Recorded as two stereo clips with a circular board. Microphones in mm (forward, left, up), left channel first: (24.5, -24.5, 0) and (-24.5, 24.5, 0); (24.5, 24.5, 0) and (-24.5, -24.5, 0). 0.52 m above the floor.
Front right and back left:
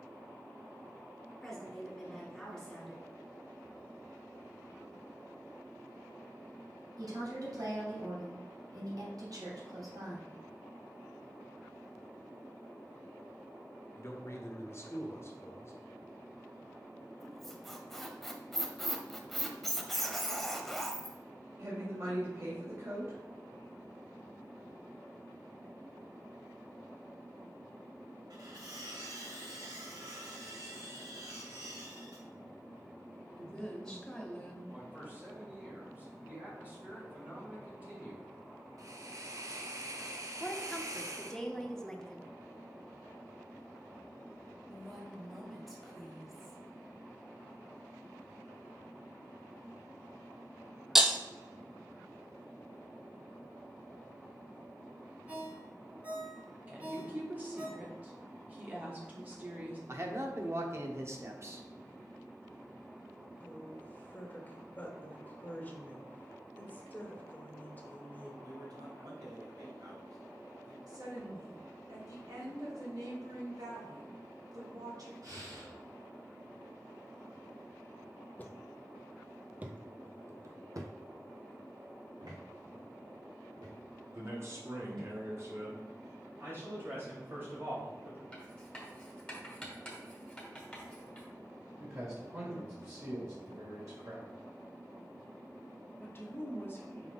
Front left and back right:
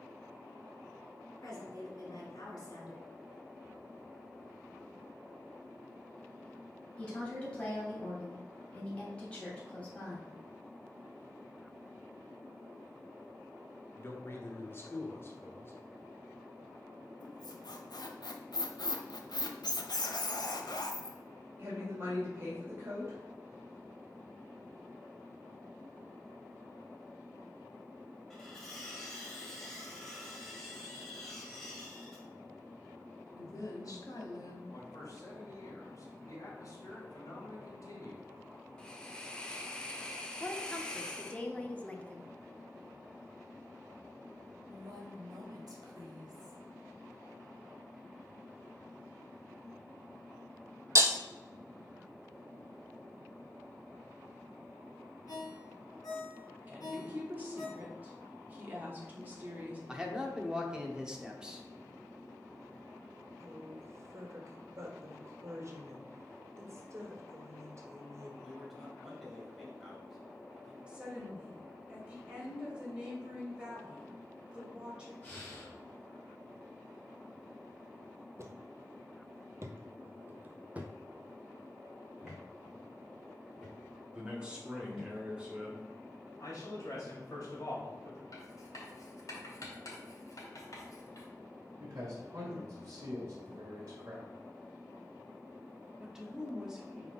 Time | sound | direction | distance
1.4 | a woman speaking | 35° left | 2.5 m
7.0 | a woman speaking | 120° left | 3 m
14.0 | a man speaking | 5° right | 1.2 m
17.2 | a squeak | 45° left | 0.7 m
21.6 | a woman speaking | straight behind | 2.0 m
28.3 | cutlery clinking | 130° left | 1.6 m
33.4 | a woman speaking | 40° left | 2 m
34.7 | a man speaking | 70° left | 2 m
38.8 | a hiss | 120° left | 0.7 m
40.4 | a woman speaking | 20° left | 0.7 m
44.7 | a woman speaking | 140° right | 1.6 m
51.0 | breaking glass | 140° right | 0.7 m
55.3 | a ringtone | 65° left | 1.9 m
56.7 | a woman speaking | 175° right | 1.1 m
59.9 | a man speaking | 150° left | 0.9 m
63.4 | a woman speaking | 105° right | 1.4 m
68.4 | a man speaking | 135° left | 2 m
70.9 | a woman speaking | 150° left | 3 m
75.2 | breathing | 115° left | 2.5 m
78.4 | footsteps | 100° right | 0.8 m
84.1 | a man speaking | 155° left | 1.7 m
86.4 | a man speaking | 90° left | 2 m
88.3 | writing | 30° left | 2 m
91.8 | a man speaking | straight behind | 1.8 m
96.0 | a woman speaking | 60° right | 1.5 m